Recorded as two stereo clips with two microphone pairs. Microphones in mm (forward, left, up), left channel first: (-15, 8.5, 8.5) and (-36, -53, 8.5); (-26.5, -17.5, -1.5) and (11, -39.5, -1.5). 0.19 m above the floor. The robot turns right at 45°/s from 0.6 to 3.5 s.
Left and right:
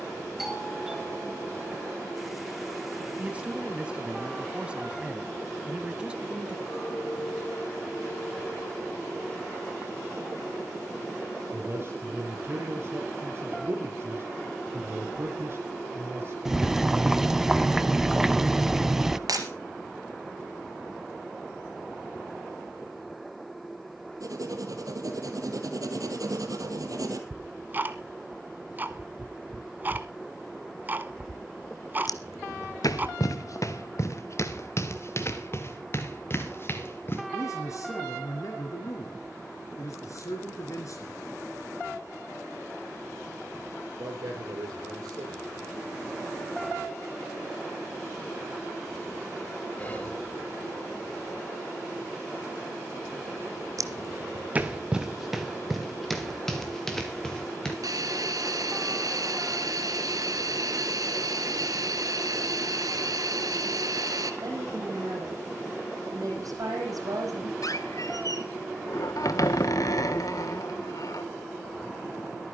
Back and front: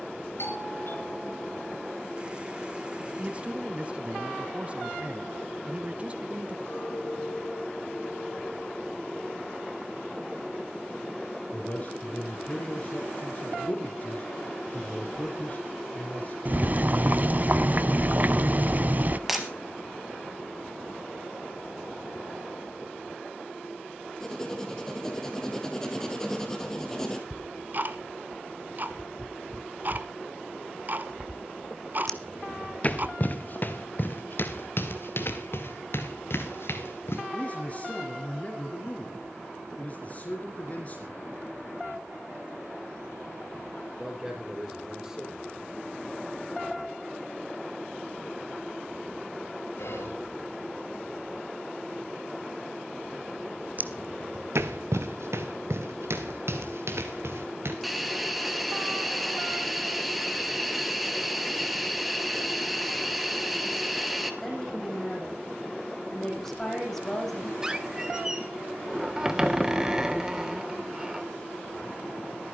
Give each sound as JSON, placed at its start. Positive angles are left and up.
{"t": 0.4, "sound": "a doorbell", "azimuth_deg": 165, "distance_m": 4.0}
{"t": 3.2, "sound": "a man speaking", "azimuth_deg": -70, "distance_m": 1.2}
{"t": 6.7, "sound": "a clink", "azimuth_deg": 115, "distance_m": 4.5}
{"t": 11.5, "sound": "a man speaking", "azimuth_deg": -160, "distance_m": 5.0}
{"t": 16.4, "sound": "boiling", "azimuth_deg": -35, "distance_m": 0.6}
{"t": 19.3, "sound": "breaking glass", "azimuth_deg": -115, "distance_m": 2.5}
{"t": 24.2, "sound": "writing", "azimuth_deg": -135, "distance_m": 2.5}
{"t": 27.3, "sound": "ticking", "azimuth_deg": -60, "distance_m": 0.9}
{"t": 32.1, "sound": "footsteps", "azimuth_deg": 70, "distance_m": 0.7}
{"t": 37.3, "sound": "a man speaking", "azimuth_deg": 95, "distance_m": 3.5}
{"t": 44.0, "sound": "a man speaking", "azimuth_deg": -110, "distance_m": 5.5}
{"t": 49.8, "sound": "whispering", "azimuth_deg": 135, "distance_m": 3.5}
{"t": 53.8, "sound": "footsteps", "azimuth_deg": -85, "distance_m": 0.9}
{"t": 57.8, "sound": "a hiss", "azimuth_deg": -120, "distance_m": 1.6}
{"t": 64.4, "sound": "a woman speaking", "azimuth_deg": -130, "distance_m": 8.5}
{"t": 67.6, "sound": "a squeak", "azimuth_deg": 45, "distance_m": 0.8}